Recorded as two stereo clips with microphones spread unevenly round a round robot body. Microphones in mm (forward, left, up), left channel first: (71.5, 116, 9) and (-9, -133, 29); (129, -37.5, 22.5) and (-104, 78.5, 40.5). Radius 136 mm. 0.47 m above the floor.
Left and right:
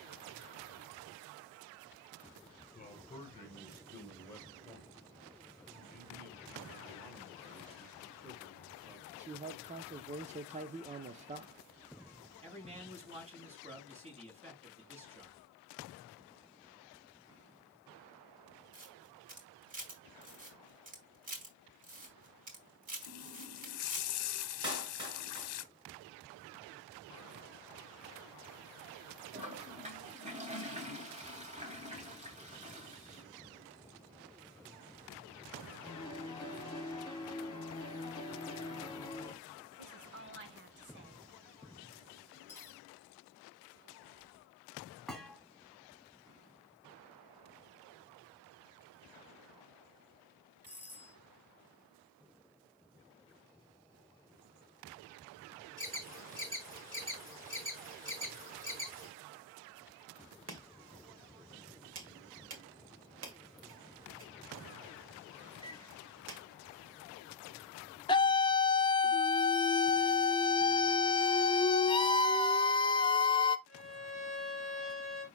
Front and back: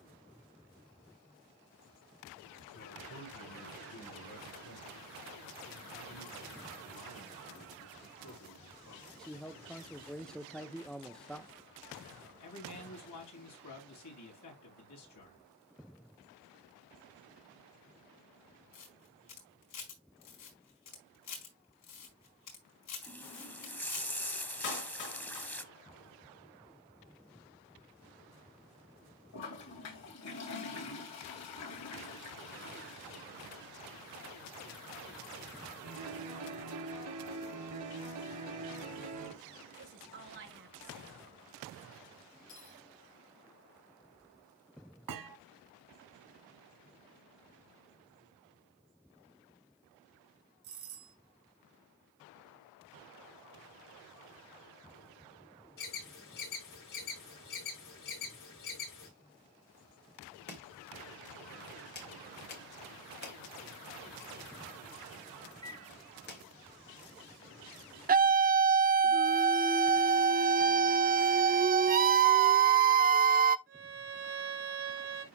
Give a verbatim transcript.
See how Contra going so tight he almost stopped. Every man who's watching the scrub will see the effect of the discharge.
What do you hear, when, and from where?
2.7 s a man speaking: 15° left, 2 m; by 9.1 s 35° right, 5 m
9.2 s a man speaking: 100° right, 0.7 m
12.4 s a man speaking: 45° right, 4.5 m
18.7 s a camera shutter: 50° right, 4.5 m
23.0 s a running tap: 55° left, 1.1 m
24.6 s a clap: 35° right, 5 m
29.3 s a toilet flushing: 45° right, 3 m
35.8 s a piano: 145° left, 3.5 m
39.8 s a woman speaking: 160° right, 2.5 m
42.5 s cutlery clinking: 10° right, 6.5 m
45.1 s a thud: 160° left, 1.9 m
50.6 s a doorbell: 155° left, 3.5 m
55.8 s an alarm: 30° right, 7 m
60.5 s chopping: 70° right, 2.5 m
65.6 s a microwave: 25° left, 0.8 m
68.1 s a scream: 120° left, 0.9 m
73.7 s a violin: 160° right, 4 m